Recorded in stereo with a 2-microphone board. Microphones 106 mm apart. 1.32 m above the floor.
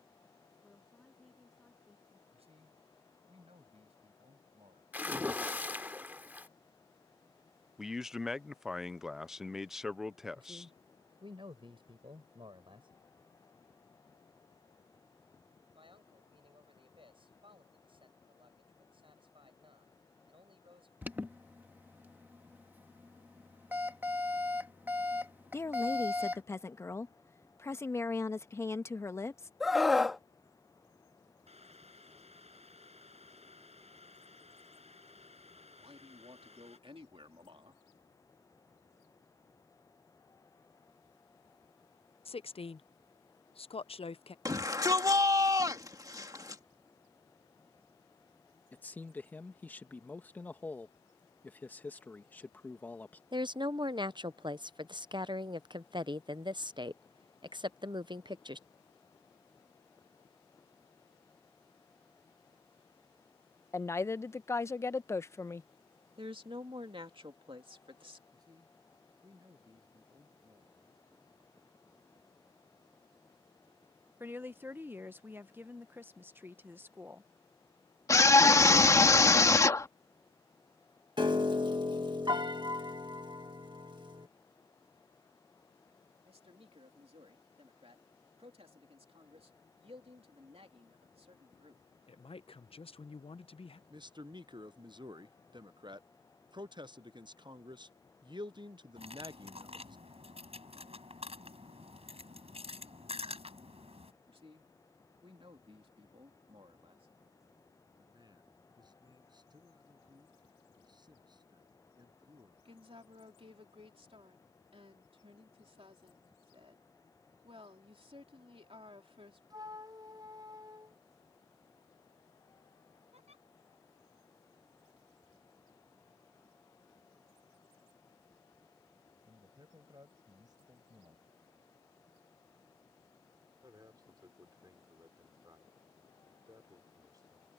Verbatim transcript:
See, we know these people. We used a magnifying glass and made several tests. See, we know these people, more or less. My uncle, leaning over the abyss, followed the descent of the luggage with a satisfied nod, and only rose... Dear lady, said the peasant girl, pressing Mariana's hand to her lips. Why do you want to go anywhere, Mama? Sixteen. Scotch loaf cake. Come on! It seemed to him he should be most in a hole, if his history should prove all up. There's no more natural place for the scattering of confetti than this state, except the moving pictures. And neither did the Kaiser get a toast for me. There's no more natural place for the... For nearly thirty years, we have given the Christmas tree to the school. Mister Meeker of Missouri, Democrat, protested against Congress yielding to the nagging of a certain group. It might come just when you want it to be. Mister Meeker of Missouri, Democrat, protested against Congress yielding to the nagging of a... Gonzaburo gave a great start, and turning to Sazin, said, "Well, you certainly are a first..." Perhaps it's a good thing to let them die. That will finish things.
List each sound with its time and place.
0.6 s a woman speaking: centre (ahead or behind)
2.3 s a man speaking: 70° right (ahead or behind)
4.9 s a splash: 15° right (ahead or behind)
7.8 s a man speaking: 5° right (ahead or behind)
10.3 s a man speaking: 55° right (ahead or behind)
15.7 s a man speaking: 55° right (ahead or behind)
21.0 s an alarm: 20° right (ahead or behind)
25.5 s a woman speaking: 25° left (ahead or behind)
29.6 s a scream: centre (ahead or behind)
31.5 s boiling: 85° right
35.8 s a man speaking: 60° right (ahead or behind)
42.2 s a woman speaking: 65° left (ahead or behind)
44.5 s a shout: 35° right (ahead or behind)
48.7 s a man speaking: 15° left (ahead or behind)
53.3 s a woman speaking: 45° right (ahead or behind)
63.7 s a woman speaking: 25° left (ahead or behind)
66.2 s a woman speaking: 55° right (ahead or behind)
68.3 s a man speaking: 35° right (ahead or behind)
74.2 s a woman speaking: 20° right (ahead or behind)
78.1 s a scream: 30° left (ahead or behind)
81.2 s a piano: 50° right (ahead or behind)
86.2 s a man speaking: 65° right (ahead or behind)
92.1 s a man speaking: 60° left (ahead or behind)
93.9 s a man speaking: 45° right (ahead or behind)
99.0 s cutlery clinking: 70° right (ahead or behind)
104.3 s a man speaking: 60° right (ahead or behind)
108.0 s a man speaking: 40° right (ahead or behind)
112.7 s a woman speaking: 60° right (ahead or behind)
119.5 s a flute: 35° right (ahead or behind)
123.1 s a giggle: 85° right
129.3 s a man speaking: 40° right (ahead or behind)
133.6 s a man speaking: 40° right (ahead or behind)